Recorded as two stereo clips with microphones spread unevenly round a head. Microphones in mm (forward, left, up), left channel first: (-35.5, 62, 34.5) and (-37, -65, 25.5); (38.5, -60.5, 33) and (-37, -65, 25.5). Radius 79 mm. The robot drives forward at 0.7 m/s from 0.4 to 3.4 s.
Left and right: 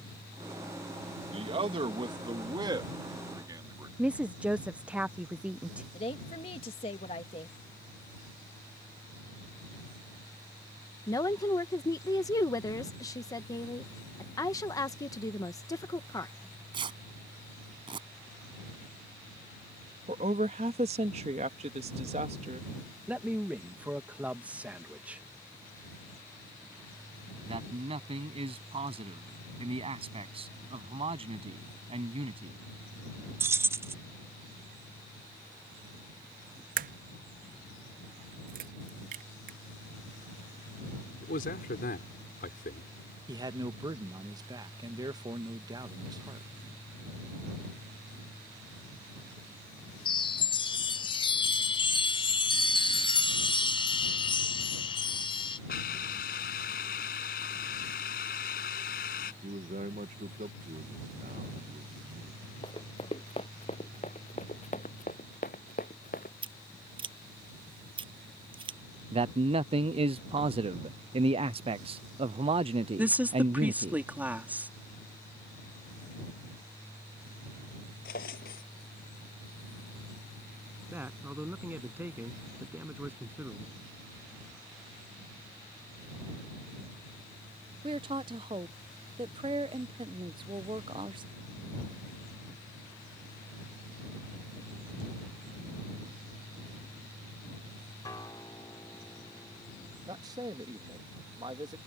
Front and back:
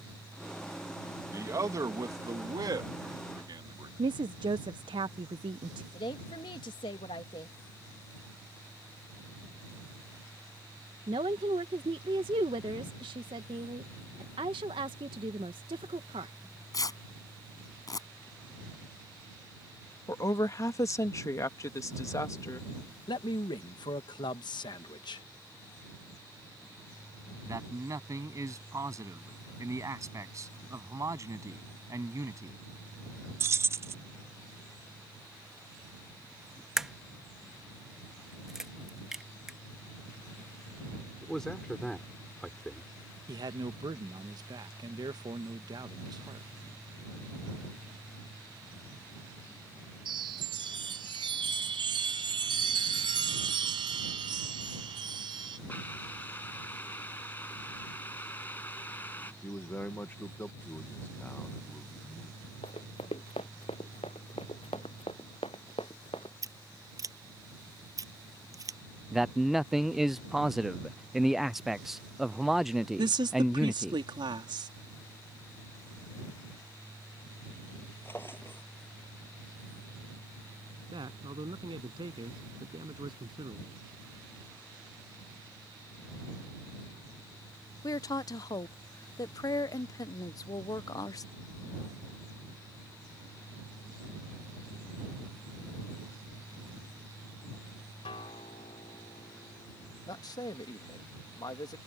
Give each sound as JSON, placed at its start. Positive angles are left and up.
{"t": 1.3, "sound": "a man speaking", "azimuth_deg": -130}
{"t": 4.0, "sound": "a woman speaking", "azimuth_deg": -170}
{"t": 5.9, "sound": "a woman speaking", "azimuth_deg": 40}
{"t": 11.1, "sound": "a woman speaking", "azimuth_deg": 150}
{"t": 16.7, "sound": "tearing paper", "azimuth_deg": -30}
{"t": 20.1, "sound": "a woman speaking", "azimuth_deg": -40}
{"t": 23.1, "sound": "a man speaking", "azimuth_deg": -10}
{"t": 27.4, "sound": "a man speaking", "azimuth_deg": -130}
{"t": 33.4, "sound": "keys jangling", "azimuth_deg": -150}
{"t": 36.8, "sound": "a crack", "azimuth_deg": -90}
{"t": 41.2, "sound": "a man speaking", "azimuth_deg": 90}
{"t": 43.3, "sound": "a man speaking", "azimuth_deg": -150}
{"t": 50.0, "sound": "a chime", "azimuth_deg": 130}
{"t": 55.7, "sound": "a hiss", "azimuth_deg": 80}
{"t": 59.4, "sound": "a man speaking", "azimuth_deg": -60}
{"t": 62.6, "sound": "running footsteps", "azimuth_deg": 30}
{"t": 66.4, "sound": "scissors", "azimuth_deg": -140}
{"t": 69.1, "sound": "a man speaking", "azimuth_deg": -95}
{"t": 73.0, "sound": "a woman speaking", "azimuth_deg": -170}
{"t": 78.0, "sound": "a drawer", "azimuth_deg": 75}
{"t": 80.9, "sound": "a man speaking", "azimuth_deg": -165}
{"t": 87.8, "sound": "a woman speaking", "azimuth_deg": -30}
{"t": 98.0, "sound": "a guitar", "azimuth_deg": 20}
{"t": 100.1, "sound": "a man speaking", "azimuth_deg": -25}